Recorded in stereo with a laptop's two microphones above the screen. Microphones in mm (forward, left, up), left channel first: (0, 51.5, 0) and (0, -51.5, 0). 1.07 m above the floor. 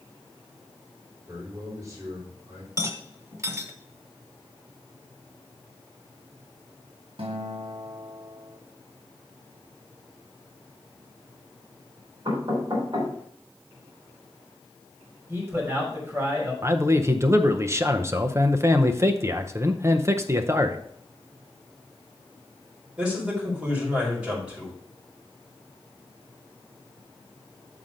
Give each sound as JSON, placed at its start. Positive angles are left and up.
{"t": 1.3, "sound": "a man speaking", "side_deg": -30, "distance_m": 3.0}
{"t": 2.8, "sound": "a rattle", "side_deg": -30, "distance_m": 1.0}
{"t": 7.2, "sound": "a guitar", "side_deg": -70, "distance_m": 2.5}
{"t": 12.2, "sound": "knocking", "side_deg": -50, "distance_m": 4.0}
{"t": 15.3, "sound": "a man speaking", "side_deg": -25, "distance_m": 3.0}
{"t": 16.6, "sound": "a man speaking", "side_deg": -25, "distance_m": 0.5}
{"t": 23.0, "sound": "a man speaking", "side_deg": -10, "distance_m": 2.5}